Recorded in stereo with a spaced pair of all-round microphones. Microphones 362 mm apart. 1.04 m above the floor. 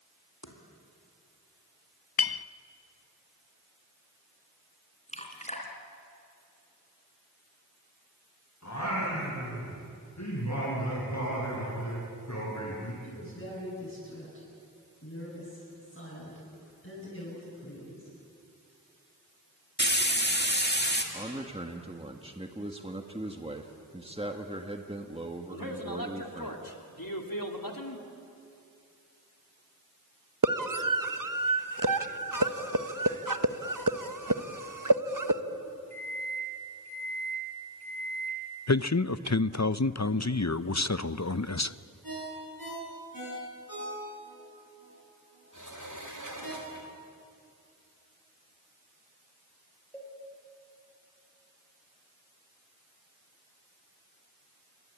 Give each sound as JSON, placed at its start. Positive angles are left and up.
{"t": 0.4, "sound": "typing on a keyboard", "side_deg": 75, "distance_m": 3.5}
{"t": 2.2, "sound": "a clink", "side_deg": 85, "distance_m": 0.6}
{"t": 5.1, "sound": "dripping", "side_deg": 20, "distance_m": 3.0}
{"t": 8.6, "sound": "singing", "side_deg": 50, "distance_m": 7.5}
{"t": 13.0, "sound": "a woman speaking", "side_deg": 35, "distance_m": 8.5}
{"t": 19.8, "sound": "frying", "side_deg": 30, "distance_m": 2.0}
{"t": 21.1, "sound": "a man speaking", "side_deg": -15, "distance_m": 1.4}
{"t": 25.5, "sound": "a man speaking", "side_deg": 70, "distance_m": 3.0}
{"t": 30.4, "sound": "a scream", "side_deg": -60, "distance_m": 1.2}
{"t": 35.9, "sound": "a microwave", "side_deg": 5, "distance_m": 5.5}
{"t": 38.7, "sound": "a man speaking", "side_deg": 50, "distance_m": 0.6}
{"t": 42.0, "sound": "a ringtone", "side_deg": -70, "distance_m": 9.5}
{"t": 45.5, "sound": "a sliding door", "side_deg": -55, "distance_m": 3.0}
{"t": 49.9, "sound": "a cowbell", "side_deg": 5, "distance_m": 7.5}